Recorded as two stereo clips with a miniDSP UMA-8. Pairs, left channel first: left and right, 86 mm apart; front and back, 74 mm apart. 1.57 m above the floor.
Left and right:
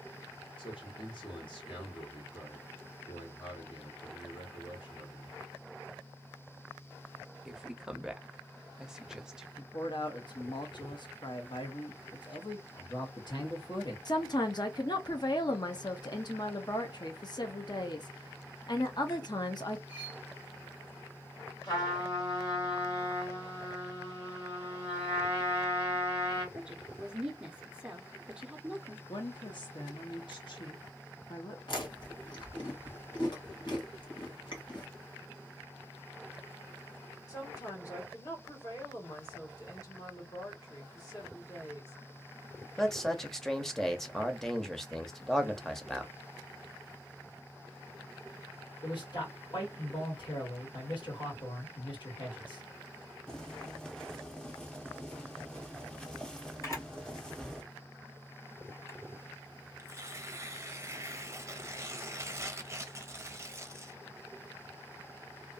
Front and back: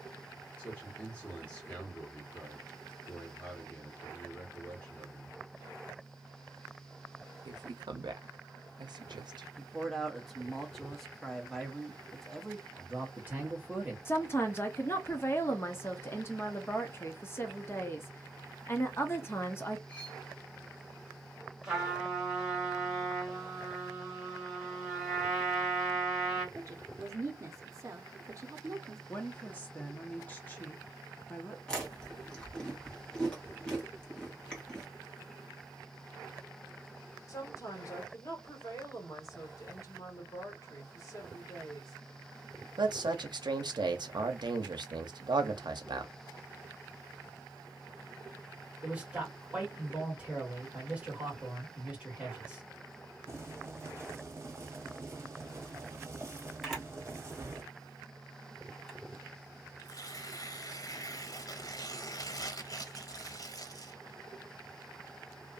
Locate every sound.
0.6 s a man speaking: 70° left, 1.5 m
7.5 s a woman speaking: 175° right, 0.6 m
9.6 s a man speaking: 85° left, 0.7 m
12.7 s a man speaking: 115° left, 0.9 m
14.1 s a woman speaking: 55° left, 0.6 m
19.9 s cutlery clinking: 70° left, 2 m
21.6 s a trumpet: 100° left, 1.8 m
26.6 s a woman speaking: 165° right, 0.5 m
29.1 s a woman speaking: 65° left, 0.9 m
31.7 s chewing: 80° left, 1.2 m
37.3 s a woman speaking: 45° left, 1.4 m
42.8 s a man speaking: 175° left, 0.6 m
48.8 s a man speaking: 105° left, 1.3 m
53.3 s boiling: 165° left, 0.6 m
56.6 s a camera shutter: 90° left, 1.3 m
59.8 s tearing paper: 30° right, 0.5 m